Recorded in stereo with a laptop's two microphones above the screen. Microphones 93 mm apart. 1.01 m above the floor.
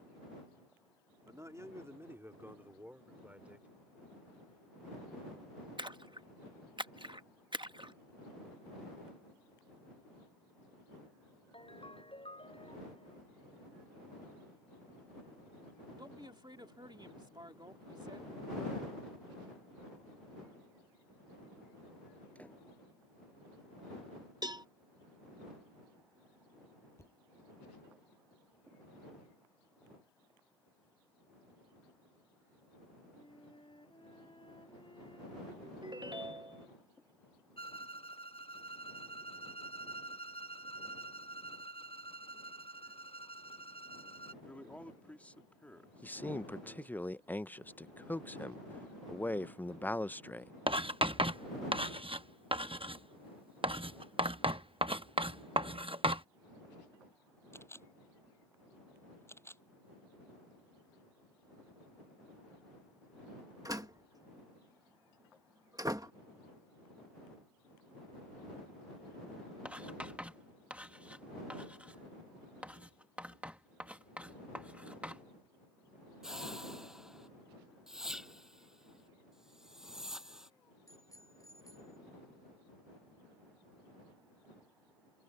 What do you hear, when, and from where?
1.3 s a man speaking: 40° right (ahead or behind); by 3.7 s 15° right (ahead or behind)
5.8 s a splash: 60° right (ahead or behind)
11.5 s a ringtone: 85° left
16.0 s a man speaking: 55° right (ahead or behind)
22.4 s a door slam: 15° left (ahead or behind)
24.4 s a cowbell: 50° right (ahead or behind)
27.0 s a thud: 30° left (ahead or behind)
33.1 s a flute: 65° left (ahead or behind)
35.8 s a ringtone: 55° right (ahead or behind)
37.6 s a violin: 80° left
44.4 s a man speaking: 15° left (ahead or behind)
46.0 s a man speaking: 20° left (ahead or behind)
50.7 s writing: 75° right (ahead or behind)
57.5 s a camera shutter: 25° left (ahead or behind)
63.6 s a door slam: 40° right (ahead or behind)
69.7 s writing: 10° right (ahead or behind)
76.2 s a whoosh: 5° right (ahead or behind)
80.9 s a bicycle bell: 35° left (ahead or behind)